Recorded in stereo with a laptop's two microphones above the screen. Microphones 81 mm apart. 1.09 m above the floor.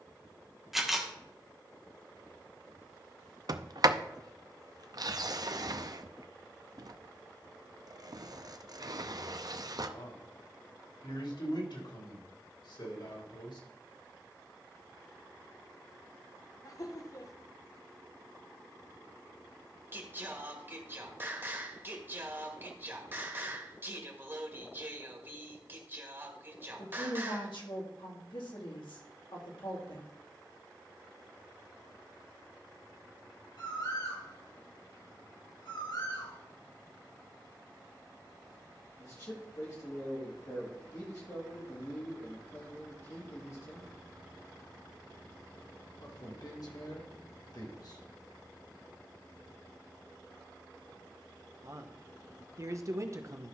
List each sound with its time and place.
0.7 s a camera shutter: 5° right (ahead or behind), 1.1 m
3.5 s a sliding door: 55° right (ahead or behind), 0.6 m
9.9 s a man speaking: 80° left, 3.5 m
16.6 s laughter: 45° left (ahead or behind), 0.8 m
19.9 s singing: 30° right (ahead or behind), 1.6 m
26.8 s a woman speaking: 80° left, 2.0 m
33.6 s a bird: 70° left (ahead or behind), 5.5 m
39.0 s a man speaking: 50° left (ahead or behind), 2.5 m
46.0 s a man speaking: 55° left (ahead or behind), 1.7 m
51.6 s a man speaking: 40° right (ahead or behind), 0.9 m